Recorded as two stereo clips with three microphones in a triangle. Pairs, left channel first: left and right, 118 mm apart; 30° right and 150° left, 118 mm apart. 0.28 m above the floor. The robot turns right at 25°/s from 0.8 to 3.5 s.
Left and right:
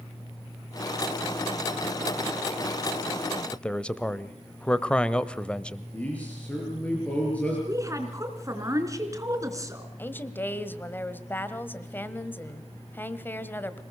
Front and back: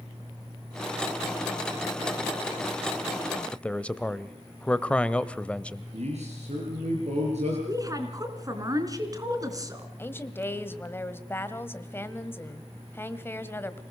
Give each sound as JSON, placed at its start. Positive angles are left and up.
{"t": 3.5, "sound": "a man speaking", "azimuth_deg": 30, "distance_m": 0.9}
{"t": 5.9, "sound": "a man speaking", "azimuth_deg": 165, "distance_m": 6.0}
{"t": 7.7, "sound": "a woman speaking", "azimuth_deg": -150, "distance_m": 3.5}
{"t": 10.0, "sound": "a woman speaking", "azimuth_deg": 30, "distance_m": 1.5}